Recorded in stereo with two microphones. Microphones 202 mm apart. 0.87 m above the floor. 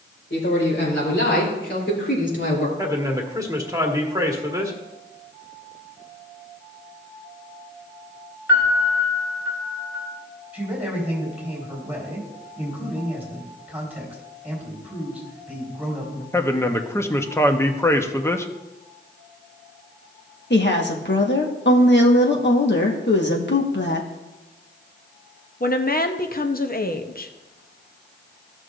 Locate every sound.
0.3 s a man speaking: 75° left (ahead or behind), 4.5 m; by 2.7 s 65° left (ahead or behind), 2 m
2.8 s a man speaking: 15° right (ahead or behind), 1.6 m
8.5 s a piano: 75° left (ahead or behind), 2 m
10.5 s a man speaking: 10° right (ahead or behind), 4 m
16.3 s a man speaking: 15° left (ahead or behind), 0.8 m
20.5 s a woman speaking: 60° left (ahead or behind), 1.3 m
25.6 s a woman speaking: 50° left (ahead or behind), 0.8 m